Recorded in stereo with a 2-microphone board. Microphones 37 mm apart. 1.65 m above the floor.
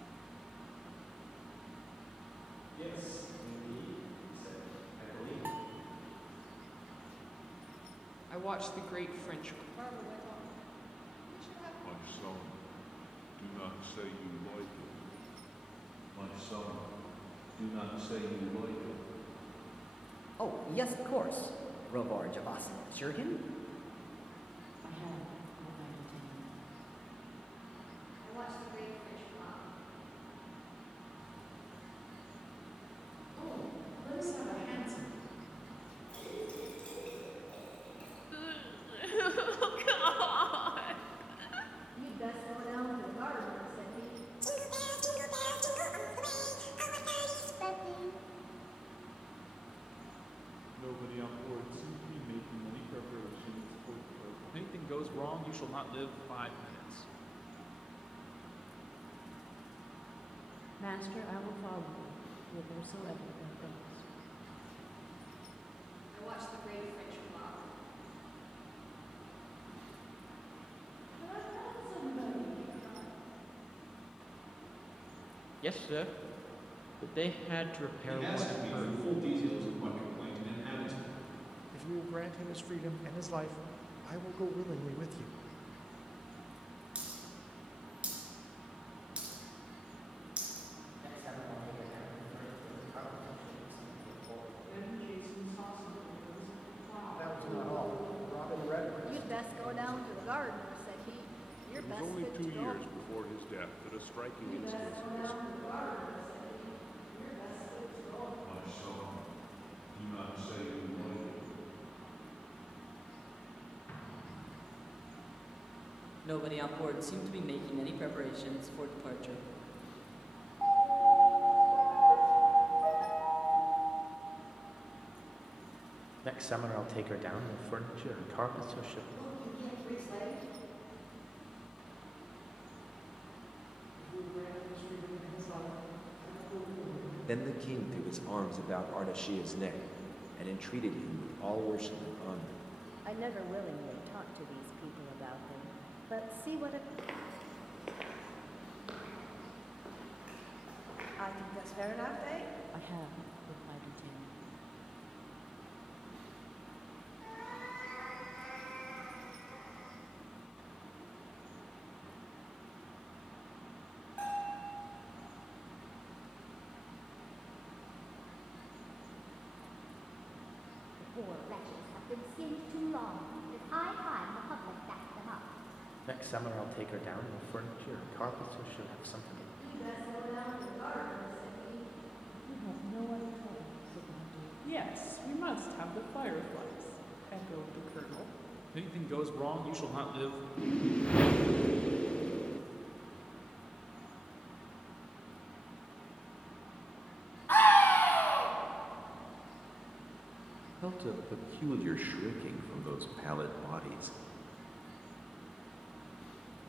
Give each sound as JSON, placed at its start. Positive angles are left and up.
{"t": 2.8, "sound": "a man speaking", "side_deg": 70, "distance_m": 3.5}
{"t": 5.5, "sound": "a bell", "side_deg": -60, "distance_m": 0.8}
{"t": 8.3, "sound": "a woman speaking", "side_deg": 20, "distance_m": 1.0}
{"t": 9.8, "sound": "a woman speaking", "side_deg": -20, "distance_m": 2.5}
{"t": 11.8, "sound": "a man speaking", "side_deg": 50, "distance_m": 1.1}
{"t": 16.1, "sound": "a man speaking", "side_deg": -15, "distance_m": 1.9}
{"t": 20.4, "sound": "a man speaking", "side_deg": 55, "distance_m": 1.1}
{"t": 24.8, "sound": "a woman speaking", "side_deg": -50, "distance_m": 4.0}
{"t": 28.2, "sound": "a woman speaking", "side_deg": 15, "distance_m": 3.0}
{"t": 33.4, "sound": "a woman speaking", "side_deg": 0, "distance_m": 6.0}
{"t": 36.1, "sound": "a splash", "side_deg": 35, "distance_m": 5.0}
{"t": 38.3, "sound": "crying", "side_deg": 45, "distance_m": 0.7}
{"t": 42.0, "sound": "a woman speaking", "side_deg": -40, "distance_m": 1.6}
{"t": 44.4, "sound": "singing", "side_deg": 25, "distance_m": 1.0}
{"t": 47.6, "sound": "a child speaking", "side_deg": 15, "distance_m": 0.6}
{"t": 50.8, "sound": "a man speaking", "side_deg": -50, "distance_m": 1.1}
{"t": 54.5, "sound": "a man speaking", "side_deg": 30, "distance_m": 0.9}
{"t": 60.8, "sound": "a woman speaking", "side_deg": 50, "distance_m": 1.0}
{"t": 66.1, "sound": "a woman speaking", "side_deg": -10, "distance_m": 5.5}
{"t": 71.2, "sound": "a woman speaking", "side_deg": 50, "distance_m": 4.0}
{"t": 75.6, "sound": "a man speaking", "side_deg": 35, "distance_m": 0.9}
{"t": 78.1, "sound": "a man speaking", "side_deg": -15, "distance_m": 6.0}
{"t": 81.7, "sound": "a man speaking", "side_deg": -10, "distance_m": 0.8}
{"t": 87.0, "sound": "a dropped coin", "side_deg": -35, "distance_m": 4.0}
{"t": 91.0, "sound": "a man speaking", "side_deg": -70, "distance_m": 5.5}
{"t": 94.7, "sound": "a woman speaking", "side_deg": 50, "distance_m": 7.0}
{"t": 97.1, "sound": "a man speaking", "side_deg": 70, "distance_m": 2.0}
{"t": 99.1, "sound": "a woman speaking", "side_deg": -35, "distance_m": 1.0}
{"t": 101.8, "sound": "a man speaking", "side_deg": 45, "distance_m": 0.7}
{"t": 104.4, "sound": "a woman speaking", "side_deg": 85, "distance_m": 5.0}
{"t": 108.4, "sound": "a man speaking", "side_deg": 30, "distance_m": 4.0}
{"t": 113.9, "sound": "an explosion", "side_deg": 65, "distance_m": 1.8}
{"t": 116.2, "sound": "a man speaking", "side_deg": 5, "distance_m": 1.6}
{"t": 120.6, "sound": "a piano", "side_deg": 15, "distance_m": 1.0}
{"t": 126.2, "sound": "a man speaking", "side_deg": -20, "distance_m": 1.1}
{"t": 129.1, "sound": "a man speaking", "side_deg": 35, "distance_m": 5.5}
{"t": 134.0, "sound": "a man speaking", "side_deg": 35, "distance_m": 6.0}
{"t": 137.3, "sound": "a man speaking", "side_deg": 20, "distance_m": 1.1}
{"t": 143.1, "sound": "a woman speaking", "side_deg": -70, "distance_m": 0.9}
{"t": 147.0, "sound": "footsteps", "side_deg": 10, "distance_m": 1.7}
{"t": 151.2, "sound": "a woman speaking", "side_deg": 20, "distance_m": 1.7}
{"t": 152.7, "sound": "a woman speaking", "side_deg": -60, "distance_m": 0.8}
{"t": 157.2, "sound": "a cat meowing", "side_deg": 25, "distance_m": 4.5}
{"t": 164.2, "sound": "a bell", "side_deg": 65, "distance_m": 5.5}
{"t": 171.0, "sound": "a woman speaking", "side_deg": -35, "distance_m": 1.1}
{"t": 176.1, "sound": "a man speaking", "side_deg": 45, "distance_m": 1.2}
{"t": 179.6, "sound": "a woman speaking", "side_deg": 80, "distance_m": 5.0}
{"t": 182.3, "sound": "a woman speaking", "side_deg": 40, "distance_m": 1.1}
{"t": 184.6, "sound": "a woman speaking", "side_deg": 70, "distance_m": 1.4}
{"t": 188.7, "sound": "a man speaking", "side_deg": -10, "distance_m": 1.3}
{"t": 190.6, "sound": "a whoosh", "side_deg": 30, "distance_m": 0.6}
{"t": 197.5, "sound": "a scream", "side_deg": 85, "distance_m": 1.6}
{"t": 200.8, "sound": "a man speaking", "side_deg": -55, "distance_m": 1.1}